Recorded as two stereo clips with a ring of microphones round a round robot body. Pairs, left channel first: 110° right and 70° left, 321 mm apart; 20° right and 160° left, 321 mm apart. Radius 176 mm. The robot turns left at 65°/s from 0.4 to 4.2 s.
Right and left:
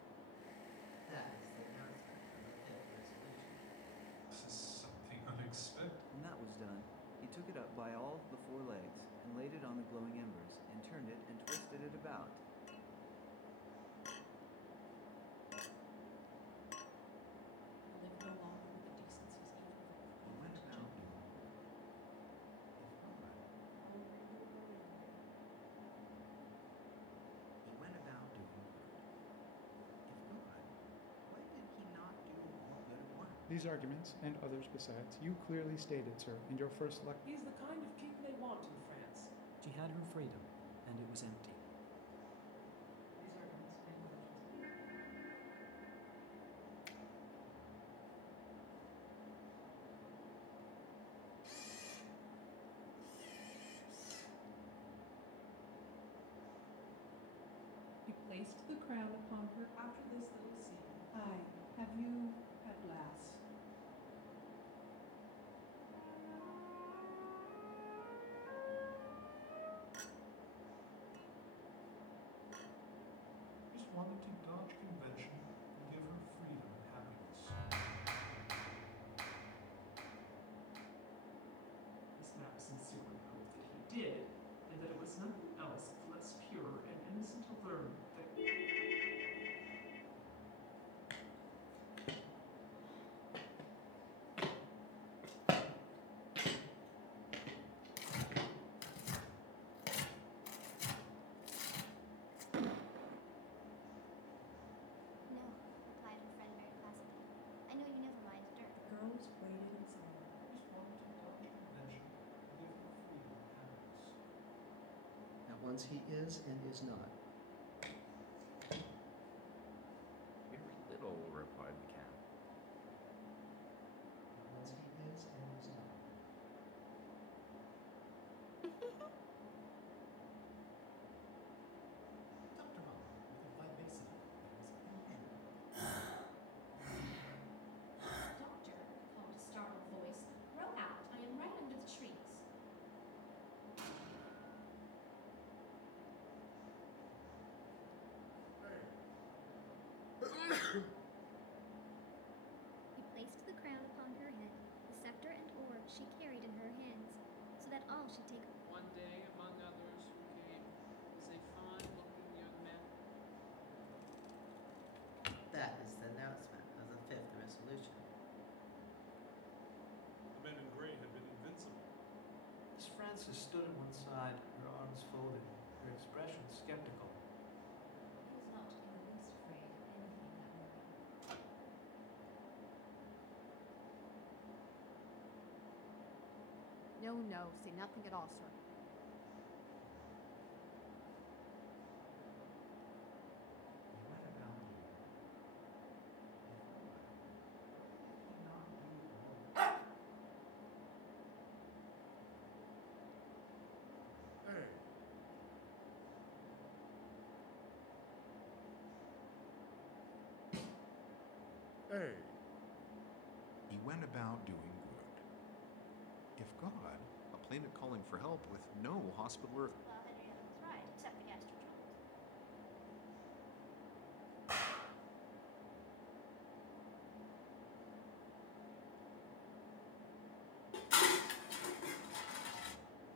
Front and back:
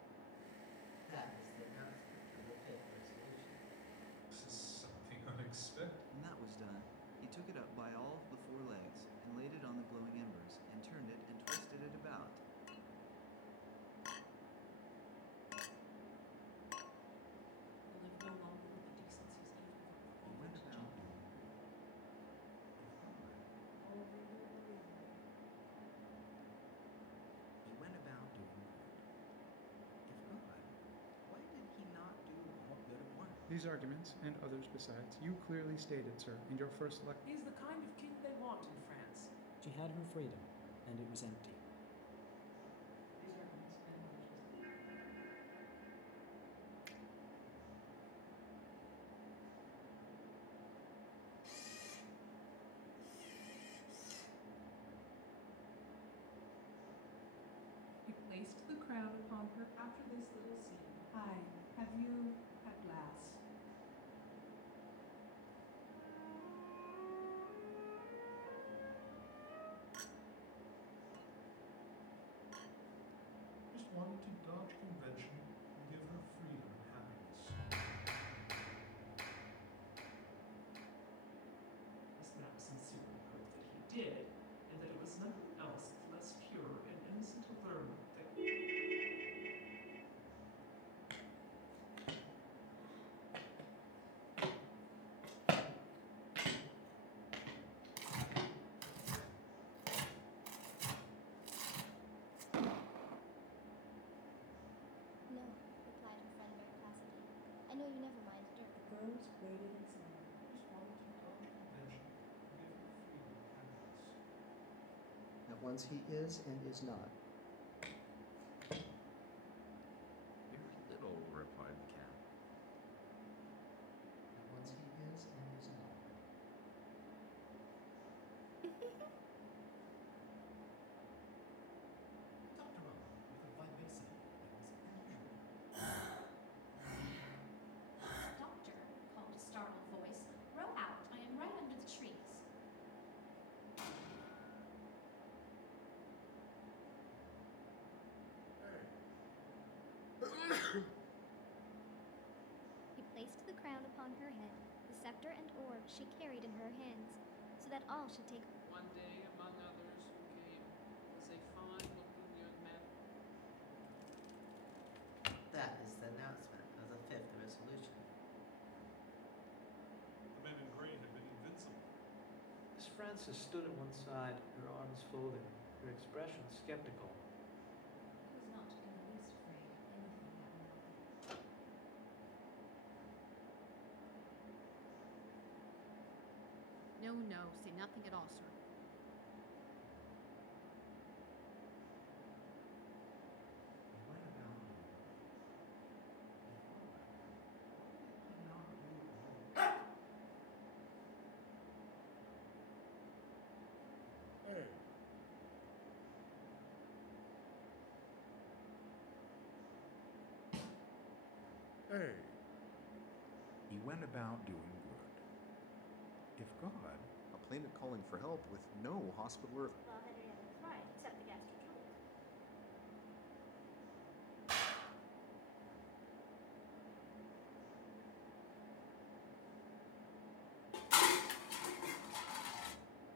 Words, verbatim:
That is the announcement of the fifth resolution. This is something unexpected. When that was done, he took it up by all the four legs, and laid it on the glowing embers, and turned it and twisted it about. I live no longer with the decencies given. He went about. He went about doing good. If God, why did he not do all good at once? These arguments, and others besides, you clearly stated, sir, in your first lecture. He is the kind of king they want in France. She had her freedom, and it was empty. These arguments, and others He placed the crown upon her after this little scene. I have you at last. Just wanted to dodge convention and give her freedom and happiness. Miss Madison superimposed that he did, and that it was nothing else less pure and innocent of learning that once he is and is not. Maybe little, replied the cat. Once he is and is not. Doctor Mom, with a white basin, that was unusual. Doctor, called a startled voice, row out, I am right under the trees. He placed the crown upon her head, the scepter and orb she carried in her hands, so that all should take. One day, among others who came, was a fine-looking young man. That is the announcement of the fifth resolution. The men in gray had been invincible. Miss Frances stood at one side, her arms folded, her expression skeptical. He was not in the least afraid of anything that morning. No, no, say nothing at all, sir. What about you? Why did he not do all? Hey. Hey. He went about doing good. If God, a planet calling for help with no hospital earth. Well, Henrietta was right, except the gastro troubles.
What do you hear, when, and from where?
1.1 s a man speaking: 30° right, 6.5 m; by 3.6 s 165° left, 6.5 m
4.3 s a man speaking: 105° left, 3.5 m
6.1 s a man speaking: 150° left, 0.8 m
11.5 s a clink: 45° right, 0.7 m
17.9 s a woman speaking: 60° right, 3.5 m
20.2 s a man speaking: 110° left, 1.2 m
23.8 s a woman speaking: 20° left, 1.3 m
27.6 s a man speaking: 25° left, 1.6 m
33.5 s a man speaking: 170° right, 0.9 m
37.2 s a woman speaking: 5° right, 1.9 m
39.6 s a man speaking: 45° left, 0.7 m
43.2 s a man speaking: 150° left, 6 m
44.5 s a ringtone: 115° left, 6 m
46.9 s a finger snap: 145° right, 1.5 m
51.4 s a camera shutter: 65° right, 3.5 m
58.1 s a woman speaking: 135° left, 1.4 m
59.8 s a woman speaking: 75° right, 3.5 m
61.1 s a woman speaking: 45° right, 1.5 m
65.8 s a flute: 155° left, 6 m
69.9 s a clink: 125° left, 1.0 m
73.7 s a man speaking: 110° left, 3 m
77.5 s a clap: 95° left, 2 m
82.2 s a woman speaking: 150° left, 7.5 m
88.4 s a ringtone: 140° right, 1.0 m
91.1 s footsteps: 165° right, 2.5 m; by 98.5 s 130° left, 4 m
98.0 s tearing paper: 170° right, 1.5 m
102.5 s an explosion: 125° left, 0.5 m
105.3 s a woman speaking: 85° left, 1.3 m
108.8 s a woman speaking: 130° right, 1.3 m
110.5 s a man speaking: 140° left, 6 m
115.5 s a man speaking: 55° left, 1.3 m
117.8 s footsteps: 70° left, 3 m
120.5 s a man speaking: 30° right, 1.1 m
124.3 s a man speaking: 40° right, 5.5 m
128.6 s laughter: 165° left, 0.6 m
132.5 s a man speaking: 60° right, 4.5 m
135.7 s a gasp: 115° left, 7 m
138.4 s a woman speaking: 40° right, 4 m
143.8 s an explosion: 20° left, 0.7 m
148.6 s a man speaking: 110° left, 3 m
150.2 s a sneeze: 65° right, 1.1 m
153.0 s a woman speaking: 70° left, 0.8 m
158.6 s a woman speaking: 60° right, 1.9 m
161.8 s a drawer: 50° right, 0.6 m
165.5 s a man speaking: 60° right, 1.9 m
170.3 s a man speaking: 120° left, 1.8 m
172.7 s a man speaking: 110° right, 2.5 m
178.2 s a woman speaking: 60° right, 3 m
181.2 s a microwave: 65° left, 1.2 m
187.0 s a woman speaking: 170° left, 0.5 m
193.9 s a man speaking: 110° left, 2.5 m
199.6 s a dog barking: 40° left, 1.1 m
204.4 s a man speaking: 90° left, 1.0 m
210.5 s a snare drum: 130° left, 6 m
211.9 s a man speaking: 25° right, 0.5 m
213.7 s a man speaking: 105° right, 1.0 m
217.3 s a man speaking: 100° right, 0.8 m
219.8 s a woman speaking: 75° left, 2 m
224.5 s a gunshot: 150° left, 1.0 m
230.7 s dishes clattering: 55° right, 0.9 m